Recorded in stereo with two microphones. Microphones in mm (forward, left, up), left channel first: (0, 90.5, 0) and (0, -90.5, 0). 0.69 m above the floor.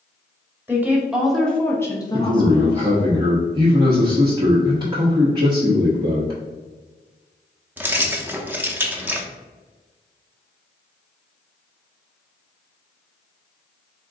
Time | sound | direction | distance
0.7 | a woman speaking | 10° right (ahead or behind) | 1.2 m
2.1 | a man speaking | 25° right (ahead or behind) | 1.0 m
7.8 | keys jangling | 10° right (ahead or behind) | 0.6 m